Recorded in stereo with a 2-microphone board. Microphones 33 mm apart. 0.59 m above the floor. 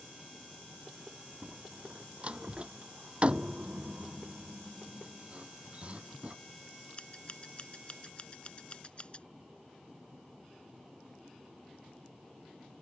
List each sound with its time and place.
1.4 s a door slam: 35° right (ahead or behind)
7.0 s scissors: 35° left (ahead or behind)